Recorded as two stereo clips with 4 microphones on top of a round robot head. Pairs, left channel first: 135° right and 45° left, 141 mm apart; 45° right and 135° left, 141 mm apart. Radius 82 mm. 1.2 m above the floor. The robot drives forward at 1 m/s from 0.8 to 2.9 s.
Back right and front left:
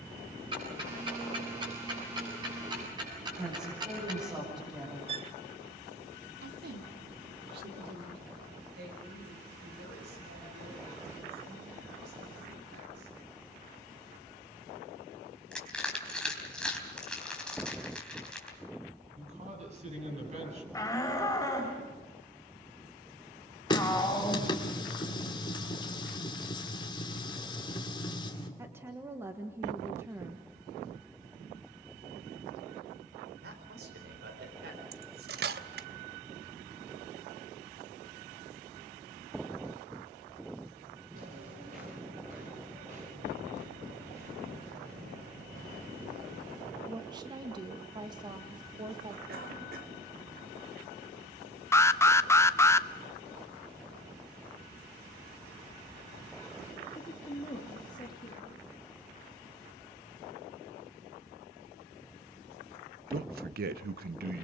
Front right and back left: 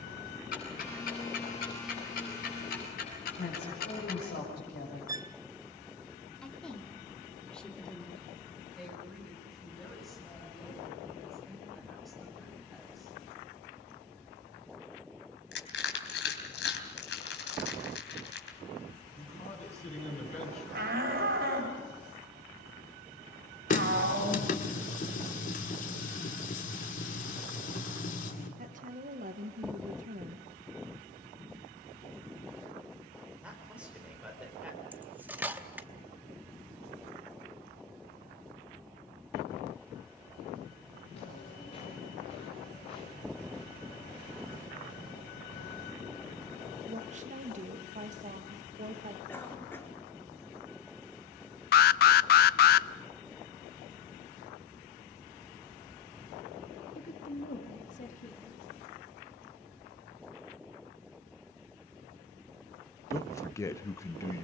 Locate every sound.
0.5 s ticking: 15° right, 9 m; by 4.4 s 20° right, 7 m
3.4 s a woman speaking: 20° right, 7 m
5.1 s a violin: 75° left, 0.7 m
6.4 s a woman speaking: 40° left, 2.5 m
8.8 s a woman speaking: 45° left, 8 m
15.5 s crushing: 55° right, 3.5 m
19.2 s a man speaking: straight ahead, 8 m
20.7 s a shout: 150° left, 4 m
23.7 s a running tap: 80° right, 2.5 m
28.6 s a woman speaking: 115° left, 1.4 m
33.4 s a man speaking: 55° left, 4.5 m
34.9 s cutlery clinking: 60° left, 1.0 m
41.1 s footsteps: 5° left, 9 m
46.9 s a woman speaking: 100° left, 2.0 m
49.3 s a cough: 35° left, 4 m
51.7 s an alarm: 65° right, 0.5 m
57.0 s a woman speaking: 75° right, 3 m
63.1 s a man speaking: 30° left, 0.8 m